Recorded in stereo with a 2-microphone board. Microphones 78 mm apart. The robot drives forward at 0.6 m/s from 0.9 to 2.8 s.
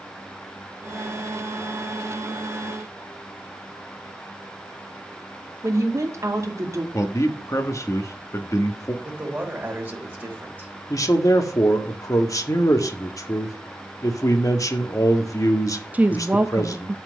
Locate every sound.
5.6 s a woman speaking: 40° right (ahead or behind), 2 m
6.9 s a man speaking: 40° left (ahead or behind), 1.4 m
9.1 s a man speaking: 25° right (ahead or behind), 3.5 m
10.9 s a man speaking: 45° left (ahead or behind), 1.8 m
15.9 s a woman speaking: 20° right (ahead or behind), 0.7 m